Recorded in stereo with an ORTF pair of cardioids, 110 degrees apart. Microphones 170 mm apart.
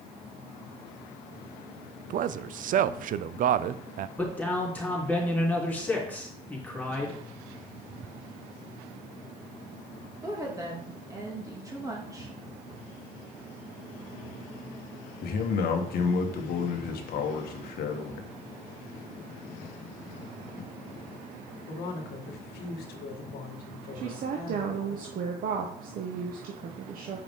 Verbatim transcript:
Dweser self should have got it. Put down Tom Benyon another six, he cried. Go ahead then, and eat your lunch. To him now, Gimlet devoted his powers of shadowing. Veronica refused to wear the wand. She sat down on the square box they used to cover the shutter.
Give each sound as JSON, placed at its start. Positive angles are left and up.
{"t": 2.1, "sound": "a man speaking", "azimuth_deg": -50, "distance_m": 0.5}
{"t": 4.2, "sound": "a man speaking", "azimuth_deg": 10, "distance_m": 3.5}
{"t": 10.2, "sound": "a woman speaking", "azimuth_deg": -20, "distance_m": 2.5}
{"t": 15.2, "sound": "a man speaking", "azimuth_deg": 65, "distance_m": 1.6}
{"t": 21.7, "sound": "a woman speaking", "azimuth_deg": 65, "distance_m": 1.9}
{"t": 23.9, "sound": "a woman speaking", "azimuth_deg": -55, "distance_m": 1.1}